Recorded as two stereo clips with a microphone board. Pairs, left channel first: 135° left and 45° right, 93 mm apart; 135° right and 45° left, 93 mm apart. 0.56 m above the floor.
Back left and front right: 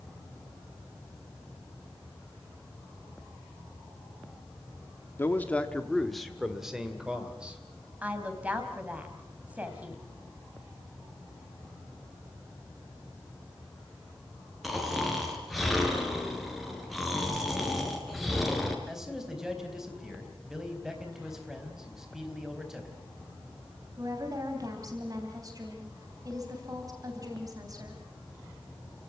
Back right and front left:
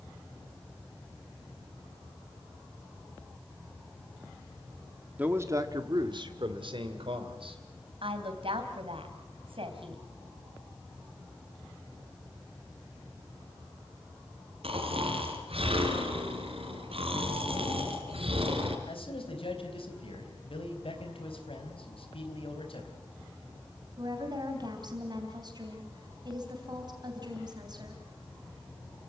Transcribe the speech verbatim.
So was Doctor Bruce from the same cause. I looked out for that, said he. As soon as the judge had disappeared, Billy beckoned to his friends who speedily overtook him. Wherever there are gaps in the manifest dream, it is the fault of the dream censor.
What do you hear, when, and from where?
5.2 s a man speaking: 100° left, 1.1 m; by 7.6 s 35° left, 3 m
8.0 s a woman speaking: 30° left, 3.5 m
14.6 s snoring: 45° left, 3.5 m
18.9 s a man speaking: 130° right, 4 m
24.0 s a woman speaking: 5° left, 3.5 m